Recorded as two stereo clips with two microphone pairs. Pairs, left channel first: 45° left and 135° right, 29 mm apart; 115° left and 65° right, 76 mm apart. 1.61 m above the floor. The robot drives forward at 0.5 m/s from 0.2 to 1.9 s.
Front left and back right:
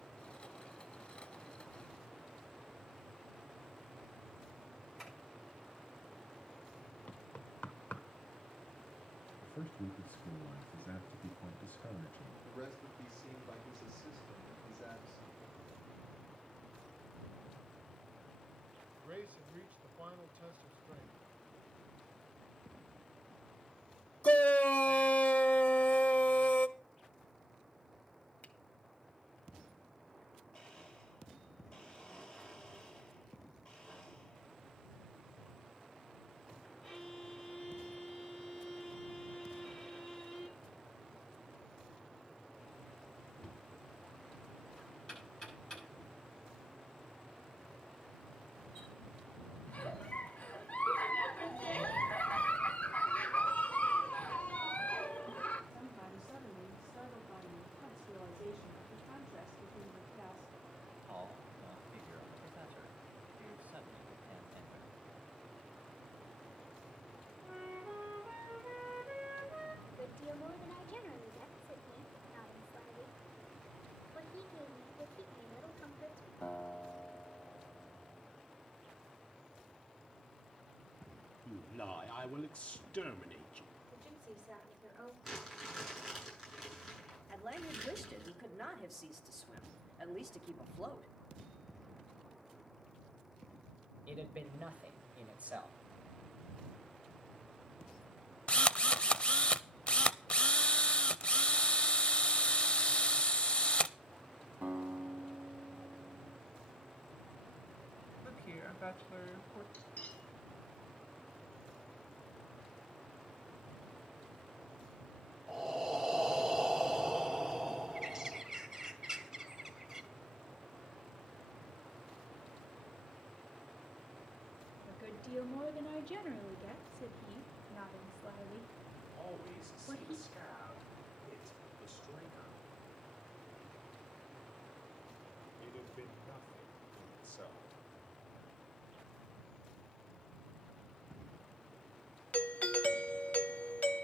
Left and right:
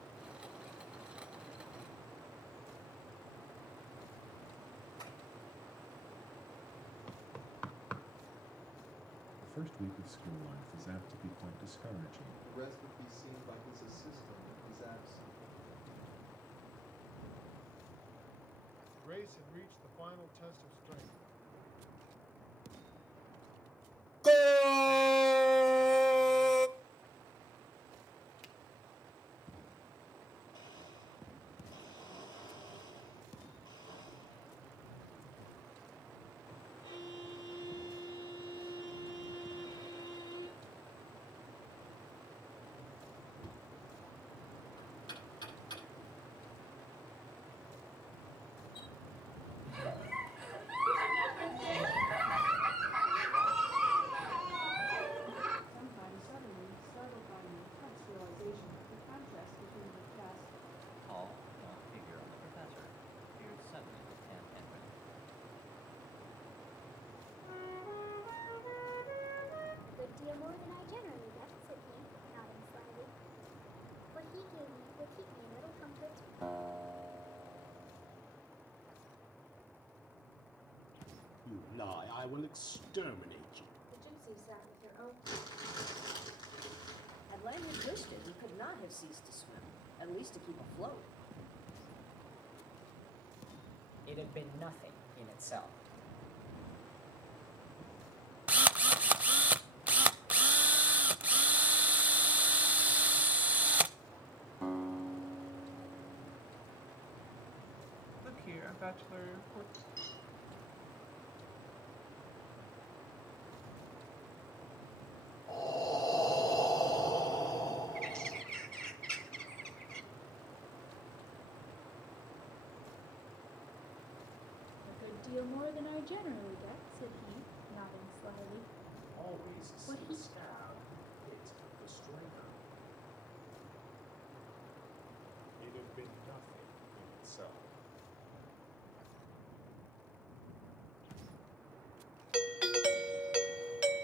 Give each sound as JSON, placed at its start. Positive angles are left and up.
{"t": 5.0, "sound": "tapping", "azimuth_deg": 130, "distance_m": 10.0}
{"t": 7.1, "sound": "knocking", "azimuth_deg": 40, "distance_m": 1.2}
{"t": 9.4, "sound": "a man speaking", "azimuth_deg": 20, "distance_m": 1.2}
{"t": 12.4, "sound": "a man speaking", "azimuth_deg": 120, "distance_m": 4.5}
{"t": 19.0, "sound": "a man speaking", "azimuth_deg": 180, "distance_m": 1.4}
{"t": 24.2, "sound": "a shout", "azimuth_deg": 25, "distance_m": 1.0}
{"t": 28.4, "sound": "a finger snap", "azimuth_deg": 25, "distance_m": 1.4}
{"t": 30.5, "sound": "a blender", "azimuth_deg": 95, "distance_m": 7.0}
{"t": 36.8, "sound": "a violin", "azimuth_deg": 115, "distance_m": 9.0}
{"t": 43.4, "sound": "knocking", "azimuth_deg": 110, "distance_m": 9.0}
{"t": 49.7, "sound": "a giggle", "azimuth_deg": 20, "distance_m": 2.0}
{"t": 55.7, "sound": "a woman speaking", "azimuth_deg": 135, "distance_m": 3.5}
{"t": 60.9, "sound": "a man speaking", "azimuth_deg": -175, "distance_m": 2.0}
{"t": 67.4, "sound": "a flute", "azimuth_deg": 155, "distance_m": 5.5}
{"t": 69.8, "sound": "a woman speaking", "azimuth_deg": 65, "distance_m": 3.0}
{"t": 76.4, "sound": "a guitar", "azimuth_deg": 15, "distance_m": 1.0}
{"t": 81.5, "sound": "a man speaking", "azimuth_deg": 90, "distance_m": 1.2}
{"t": 83.9, "sound": "a woman speaking", "azimuth_deg": 145, "distance_m": 6.5}
{"t": 85.2, "sound": "crumpling", "azimuth_deg": 125, "distance_m": 7.5}
{"t": 87.3, "sound": "a woman speaking", "azimuth_deg": 130, "distance_m": 2.0}
{"t": 94.1, "sound": "a man speaking", "azimuth_deg": 180, "distance_m": 2.0}
{"t": 98.5, "sound": "a drill", "azimuth_deg": 0, "distance_m": 0.5}
{"t": 104.6, "sound": "a guitar", "azimuth_deg": -170, "distance_m": 2.5}
{"t": 108.2, "sound": "a woman speaking", "azimuth_deg": 30, "distance_m": 2.0}
{"t": 109.7, "sound": "cutlery clinking", "azimuth_deg": 55, "distance_m": 3.0}
{"t": 115.5, "sound": "breathing", "azimuth_deg": 150, "distance_m": 1.1}
{"t": 118.0, "sound": "a bird", "azimuth_deg": 175, "distance_m": 1.4}
{"t": 124.9, "sound": "a woman speaking", "azimuth_deg": 90, "distance_m": 2.5}
{"t": 129.2, "sound": "a man speaking", "azimuth_deg": 120, "distance_m": 6.0}
{"t": 135.6, "sound": "a man speaking", "azimuth_deg": 50, "distance_m": 1.7}
{"t": 142.3, "sound": "a doorbell", "azimuth_deg": 10, "distance_m": 0.7}